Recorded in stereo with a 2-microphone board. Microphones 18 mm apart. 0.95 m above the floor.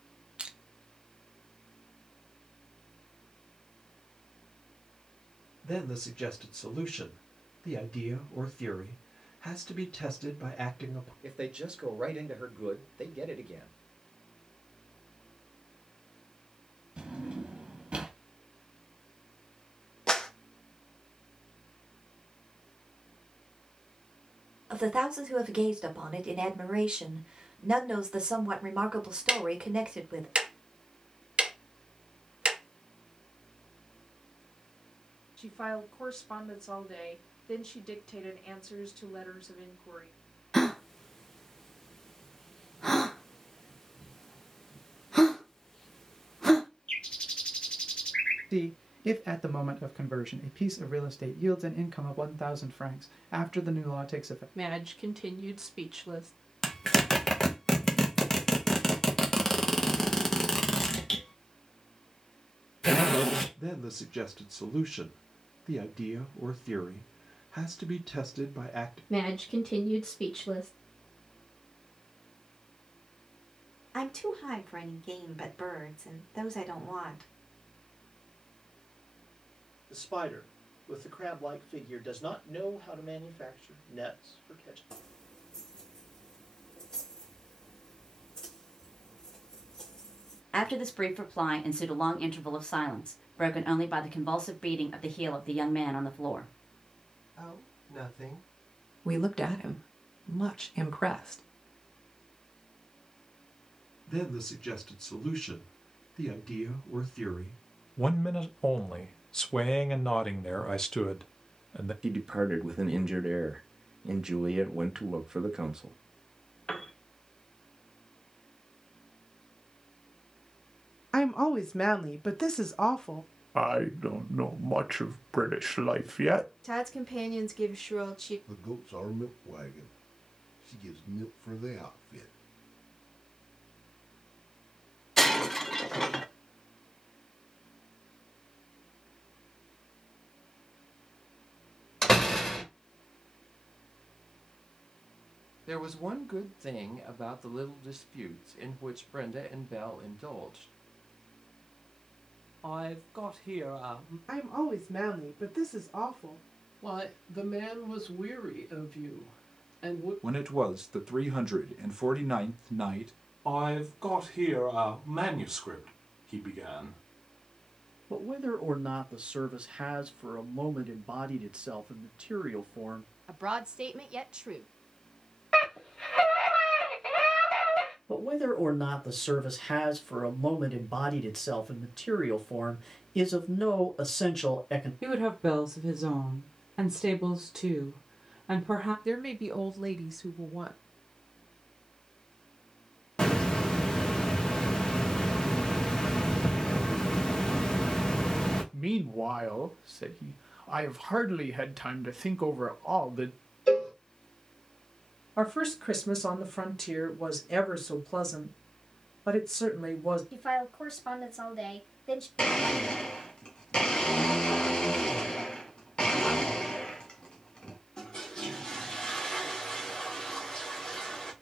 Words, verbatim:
Then the suggested solution, the idea or theory, has to be tested by acting upon. If they just go right into her good, they get it again. Of the thousands who have gazed upon it in admiration, none knows the somewhat remarkable story connected with it. She filed correspondence all day, then she dictated answers to letters of inquiry. See, if at the moment of conversion a piece of real estate yields an income of one thousand francs after the new law takes effect. Madge continued speechless. Then the suggested solution, the idea or theory, has to be tested by acting. Madge continued speechless. I'm too high for any game but birds, and those I don't want. The spider, with the crab-like figure, does not know how to manufacture nets for catching. After this brief reply ensued a long interval of silence, broken only by the convulsive beating of the heel of the young man on the floor. Oh, nothing. We looked at him, much impressed. Then the suggested solution, the idea or theory. One minute only. Swaying and nodding there, I stood, and then he departed with an injured air, and Juliet went to look for the council. I'm always manly, but this is awful. I don't know much of British life yet. Tad's companions give shrill cheek. The goats are a milk wagon. She gives milk for the outfit. There was one good thing about the little disputes in which Brenda and Belle indulged. I've got here, um... I'm always manly, but this is awful. Why, the man was weary of you, and would... When it was the three hundred and forty-ninth night, I've got here a manuscript, he began. But whether or not the service has for a moment embodied itself in material form... A broad statement, yet true. But whether or not the service has for a moment embodied itself in material form is of no essential econ... He would have bells of his own, and stables too, and perhaps there may be old ladies who will want... Meanwhile, said he, I have hardly had time to think over all the... Our first Christmas on the frontier was ever so pleasant, but it certainly was. He filed correspondence all day, then...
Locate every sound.
0.4 s crushing: 80° right, 0.6 m
5.6 s a man speaking: 65° left (ahead or behind), 1.8 m
11.2 s a man speaking: 60° right (ahead or behind), 1.1 m
17.0 s a drawer: 75° right (ahead or behind), 1.2 m
20.1 s a clap: 40° left (ahead or behind), 0.7 m
24.7 s a woman speaking: 60° right (ahead or behind), 1.3 m
29.3 s ticking: 75° right (ahead or behind), 0.9 m
35.4 s a woman speaking: 35° left (ahead or behind), 1.6 m
40.5 s a gasp: 20° left (ahead or behind), 0.7 m
46.9 s a bird: 85° left, 0.9 m
48.5 s a man speaking: 15° right (ahead or behind), 0.8 m
54.5 s a woman speaking: 20° right (ahead or behind), 0.9 m
56.6 s a zipper: 20° left (ahead or behind), 0.9 m
63.6 s a man speaking: 5° right (ahead or behind), 0.7 m
69.1 s a woman speaking: 35° left (ahead or behind), 1.3 m
73.9 s a woman speaking: 40° left (ahead or behind), 1.8 m
79.9 s a man speaking: 50° left (ahead or behind), 2 m
84.9 s keys jangling: 40° left (ahead or behind), 2.5 m
90.5 s a woman speaking: 60° left (ahead or behind), 1.2 m
97.4 s a man speaking: 80° left, 2.5 m
99.0 s a woman speaking: 40° left (ahead or behind), 1.0 m
104.1 s a man speaking: 35° left (ahead or behind), 2.5 m
108.0 s a man speaking: 35° left (ahead or behind), 0.6 m
112.0 s a man speaking: 35° right (ahead or behind), 0.9 m
116.7 s a piano: 50° left (ahead or behind), 0.7 m
121.1 s a woman speaking: 35° left (ahead or behind), 0.6 m
123.5 s a man speaking: 15° right (ahead or behind), 0.7 m
126.6 s a woman speaking: 25° left (ahead or behind), 0.7 m
128.5 s a man speaking: 20° left (ahead or behind), 1.4 m
135.2 s breaking glass: 20° left (ahead or behind), 0.5 m
142.0 s a door slam: 25° left (ahead or behind), 1.5 m
145.7 s a woman speaking: 25° right (ahead or behind), 0.9 m
152.6 s a man speaking: 40° right (ahead or behind), 0.9 m
154.3 s a woman speaking: 10° left (ahead or behind), 0.9 m
156.8 s a woman speaking: 65° left (ahead or behind), 2 m
160.2 s a man speaking: 35° right (ahead or behind), 0.8 m
163.4 s a man speaking: 15° right (ahead or behind), 1.2 m
168.1 s a man speaking: 70° right (ahead or behind), 0.7 m
173.3 s a woman speaking: 60° right (ahead or behind), 0.5 m
175.5 s a scream: 55° left (ahead or behind), 2.5 m
178.1 s a man speaking: 15° left (ahead or behind), 1.1 m
185.0 s a woman speaking: 20° right (ahead or behind), 0.9 m
189.1 s a woman speaking: 5° right (ahead or behind), 0.5 m
193.2 s a hiss: 50° left (ahead or behind), 1.1 m
198.7 s a man speaking: 20° right (ahead or behind), 0.7 m
203.7 s a cowbell: 35° left (ahead or behind), 2.5 m
205.4 s a woman speaking: 25° left (ahead or behind), 1.3 m
210.3 s a woman speaking: 35° left (ahead or behind), 1.3 m
212.4 s a blender: 70° left (ahead or behind), 1.5 m
218.0 s a toilet flushing: 50° left (ahead or behind), 2 m